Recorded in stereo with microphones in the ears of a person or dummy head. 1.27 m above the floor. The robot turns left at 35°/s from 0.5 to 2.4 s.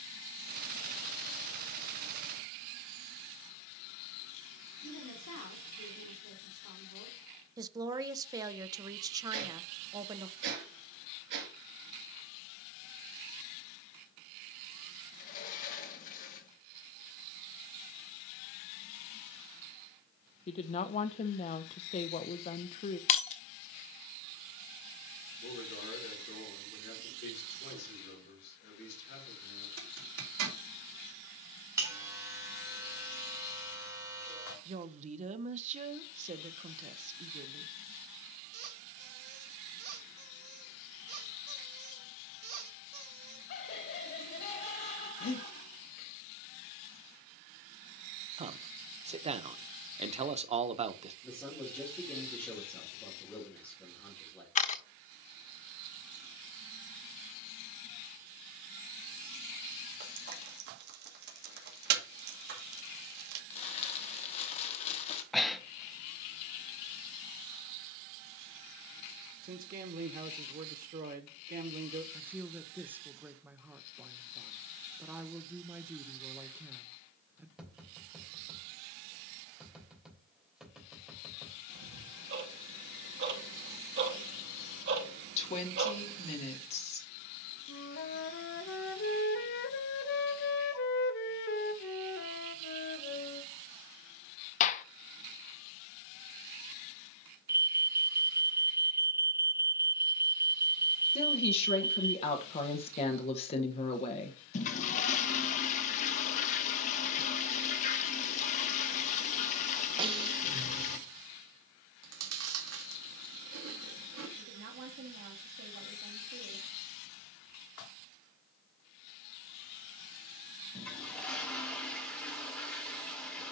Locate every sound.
4.8 s a woman speaking: 85° left, 3 m
7.6 s a woman speaking: 20° right (ahead or behind), 0.6 m
9.3 s a whoosh: 65° right (ahead or behind), 3.5 m
15.1 s a sliding door: 45° left (ahead or behind), 1.4 m
20.5 s a woman speaking: 35° left (ahead or behind), 0.5 m
23.1 s breaking glass: 35° left (ahead or behind), 1.3 m
25.4 s a man speaking: 65° left (ahead or behind), 5 m
29.8 s a zipper: 85° right, 3 m
31.8 s a buzzer: 15° right (ahead or behind), 4 m
34.6 s a woman speaking: 35° right (ahead or behind), 0.7 m
38.5 s a squeak: 50° right (ahead or behind), 1.2 m
43.5 s laughter: 55° left (ahead or behind), 1.4 m
45.2 s breathing: 70° left (ahead or behind), 1.7 m
48.4 s a man speaking: 30° right (ahead or behind), 0.6 m
51.2 s a man speaking: 10° left (ahead or behind), 2.5 m
54.5 s a camera shutter: 45° left (ahead or behind), 0.8 m
60.0 s frying: 60° right (ahead or behind), 2.5 m
63.5 s crumpling: 40° left (ahead or behind), 1.3 m
65.3 s breathing: centre (ahead or behind), 0.6 m
69.4 s a man speaking: 40° right (ahead or behind), 0.9 m
72.1 s a woman speaking: 5° right (ahead or behind), 0.5 m
77.6 s tapping: centre (ahead or behind), 3 m
81.7 s ticking: 65° right (ahead or behind), 3.5 m
85.4 s a woman speaking: 40° left (ahead or behind), 2 m
87.7 s a flute: 55° left (ahead or behind), 0.9 m
94.6 s a gunshot: 40° left (ahead or behind), 0.7 m
97.5 s an alarm: 10° right (ahead or behind), 0.6 m
101.2 s a woman speaking: 35° left (ahead or behind), 1.1 m
104.5 s a toilet flushing: 40° left (ahead or behind), 1.0 m
110.0 s a snare drum: 30° right (ahead or behind), 0.8 m
112.0 s chewing: 85° right, 1.7 m
114.4 s a woman speaking: 80° right, 1.8 m
120.7 s a toilet flushing: 10° left (ahead or behind), 2.5 m